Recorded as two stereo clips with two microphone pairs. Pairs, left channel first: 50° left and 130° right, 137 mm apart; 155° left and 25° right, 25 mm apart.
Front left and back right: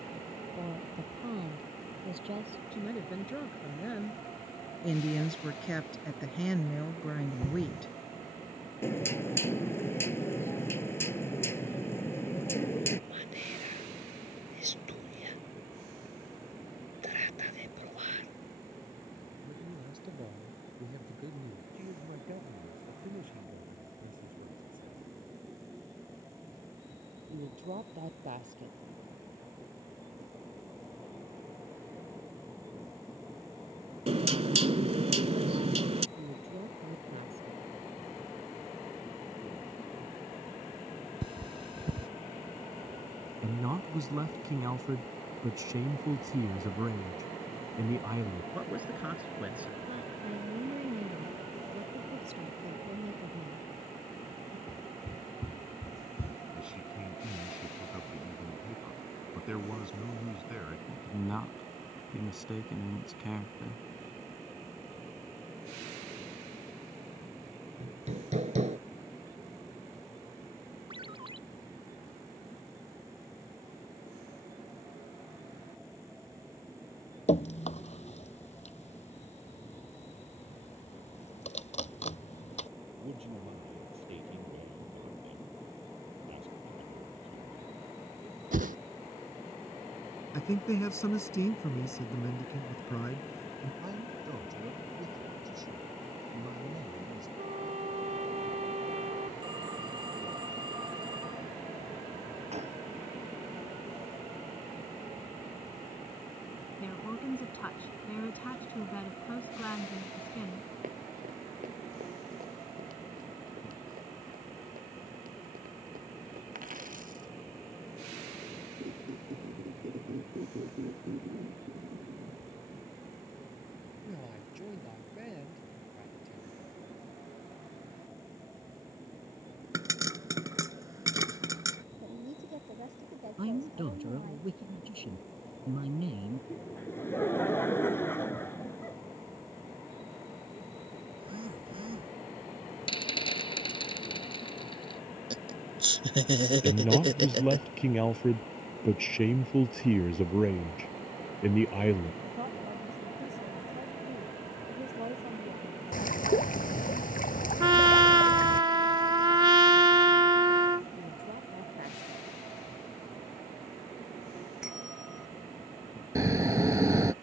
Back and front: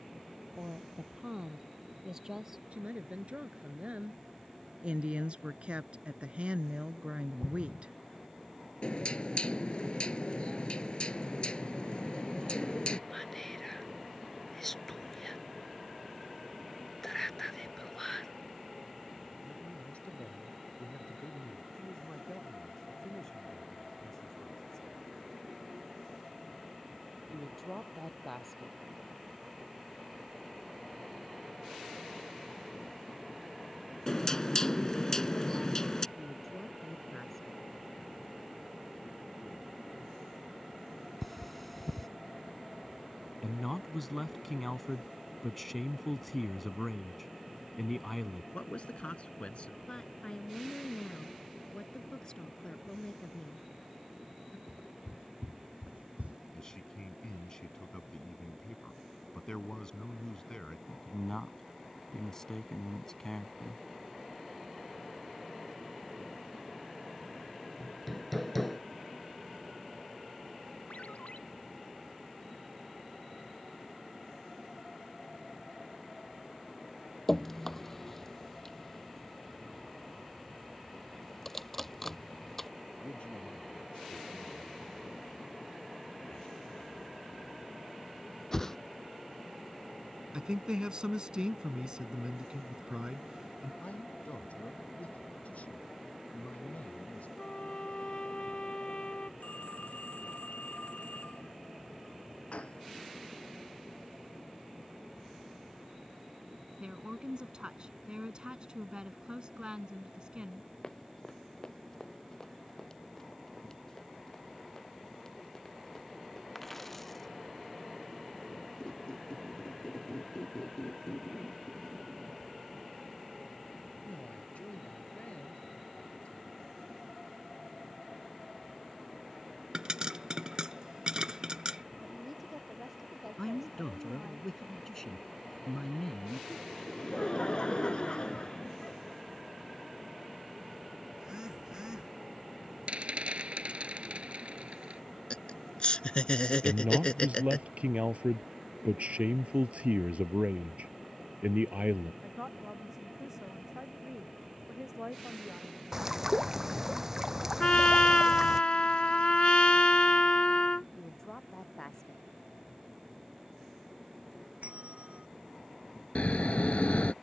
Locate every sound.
0.6 s a woman speaking: 60° right; by 2.6 s 95° right
2.7 s a woman speaking: 30° right
4.8 s a woman speaking: 35° right
7.4 s an explosion: 165° left
8.8 s knocking: 120° left
13.1 s whispering: 125° right
19.4 s a man speaking: straight behind
21.7 s a man speaking: 135° right
27.3 s a woman speaking: 110° right
34.1 s knocking: 145° right
36.2 s a woman speaking: 125° right
41.2 s cutlery clinking: 120° right
43.4 s a man speaking: 120° right
48.5 s a man speaking: 155° left
49.9 s a woman speaking: 150° right
54.7 s footsteps: 45° right; by 56.4 s 20° left
56.5 s a man speaking: 155° left
60.9 s a man speaking: 145° left
67.8 s hammering: 120° right
70.9 s a ringtone: 175° left
77.3 s dripping: 80° left
83.0 s a man speaking: 170° right
88.5 s a whoosh: 130° right
90.3 s a man speaking: 5° right
93.8 s a man speaking: 170° left
97.4 s a trumpet: 160° right
99.4 s a phone ringing: 175° left
102.5 s a gunshot: 165° right
106.8 s a woman speaking: 25° right
110.8 s running footsteps: 140° right; by 116.5 s 135° right
116.5 s a dropped coin: 120° right
118.8 s a squeak: 145° right
124.0 s a man speaking: 140° left
129.7 s a pop: 70° right
132.0 s a woman speaking: 105° right
133.4 s a man speaking: 140° right
136.5 s laughter: 120° left
141.1 s a phone buzzing: 80° right
142.9 s a rattle: 5° left
145.3 s laughter: 170° right
146.6 s a man speaking: 35° right
152.2 s a woman speaking: 95° right
155.9 s a bird: 50° left
157.6 s a trumpet: 175° right
160.9 s a woman speaking: 135° right
164.6 s a bell: 45° right
166.2 s snoring: 165° left